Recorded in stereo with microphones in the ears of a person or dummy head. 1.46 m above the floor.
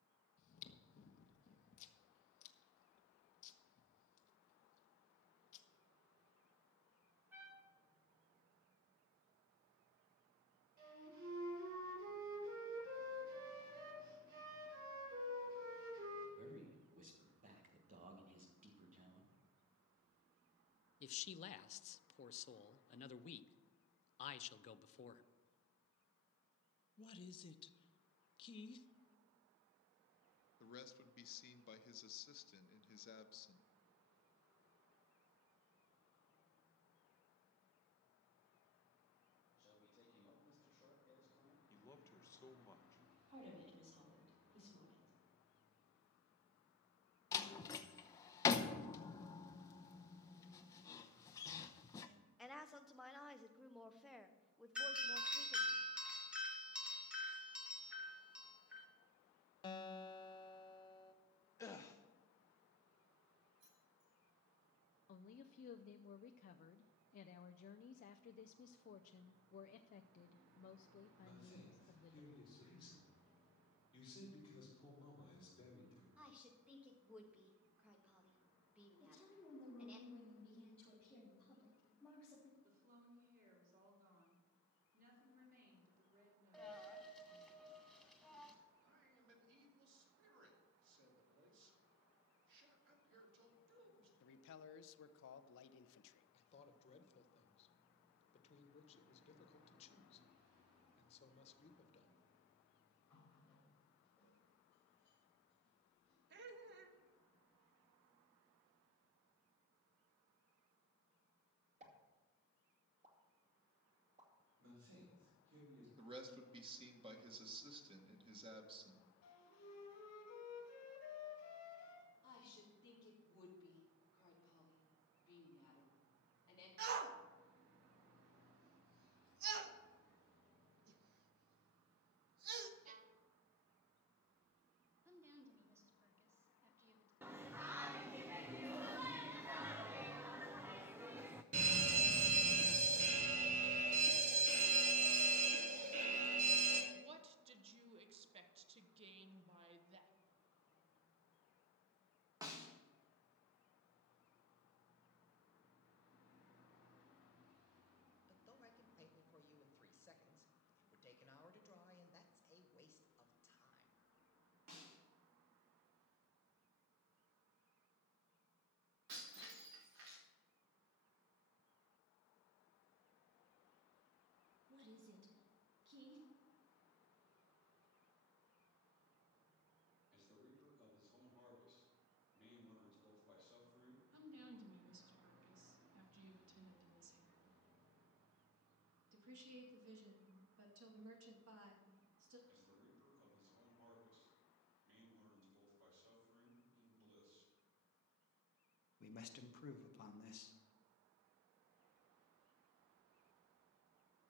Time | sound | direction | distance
0.4 | chewing | 45° left (ahead or behind) | 1.0 m
7.3 | a trumpet | 10° right (ahead or behind) | 1.4 m
10.8 | a flute | 55° right (ahead or behind) | 5.5 m
16.4 | a man speaking | 40° right (ahead or behind) | 1.5 m
21.0 | a man speaking | 35° left (ahead or behind) | 0.5 m
27.0 | a woman speaking | 30° left (ahead or behind) | 0.7 m
30.6 | a man speaking | 50° left (ahead or behind) | 0.8 m
39.6 | a man speaking | 15° left (ahead or behind) | 2.0 m
41.7 | a man speaking | 15° left (ahead or behind) | 0.9 m
43.3 | a woman speaking | 35° right (ahead or behind) | 3.5 m
47.3 | a door slam | 20° left (ahead or behind) | 0.7 m
52.4 | a woman speaking | centre (ahead or behind) | 0.7 m
54.8 | a doorbell | 5° right (ahead or behind) | 1.3 m
59.6 | a guitar | 30° left (ahead or behind) | 0.7 m
61.6 | a gasp | 20° left (ahead or behind) | 0.7 m
63.6 | keys jangling | 85° right | 4 m
65.1 | a woman speaking | 50° left (ahead or behind) | 0.5 m
71.2 | a man speaking | 30° left (ahead or behind) | 4.5 m
76.2 | a woman speaking | 5° right (ahead or behind) | 1.6 m
79.0 | a woman speaking | 10° left (ahead or behind) | 3.5 m
82.6 | a woman speaking | 50° right (ahead or behind) | 3.5 m
86.5 | a dropped coin | centre (ahead or behind) | 1.9 m
88.8 | a man speaking | 75° right (ahead or behind) | 2.5 m
94.2 | a man speaking | 70° left (ahead or behind) | 0.8 m
96.3 | a man speaking | 35° left (ahead or behind) | 1.3 m
103.1 | a running tap | 10° left (ahead or behind) | 4 m
106.3 | laughter | 60° right (ahead or behind) | 1.2 m
111.8 | a pop | 45° right (ahead or behind) | 2.5 m
114.6 | a man speaking | 70° right (ahead or behind) | 5 m
116.0 | a man speaking | 30° right (ahead or behind) | 1.8 m
119.2 | a flute | 60° left (ahead or behind) | 3 m
122.2 | a woman speaking | 25° left (ahead or behind) | 3.5 m
126.8 | a shout | 50° right (ahead or behind) | 0.9 m
132.8 | a violin | 45° right (ahead or behind) | 0.7 m
135.1 | a woman speaking | 15° right (ahead or behind) | 1.6 m
137.2 | singing | 10° right (ahead or behind) | 0.5 m
141.5 | a fire alarm | 40° right (ahead or behind) | 1.6 m
146.9 | a woman speaking | 35° right (ahead or behind) | 1.1 m
152.4 | a snare drum | 15° right (ahead or behind) | 1.3 m
158.3 | a man speaking | 10° left (ahead or behind) | 1.5 m
164.7 | a snare drum | 45° right (ahead or behind) | 2.5 m
169.1 | breaking glass | 70° right (ahead or behind) | 6.5 m
174.7 | a woman speaking | 60° right (ahead or behind) | 2 m
180.1 | a man speaking | centre (ahead or behind) | 3.5 m
184.1 | a woman speaking | 80° right | 1.8 m
189.1 | a woman speaking | 80° right | 2.5 m
192.5 | a man speaking | 75° right (ahead or behind) | 6.5 m
199.0 | a man speaking | 55° left (ahead or behind) | 1.1 m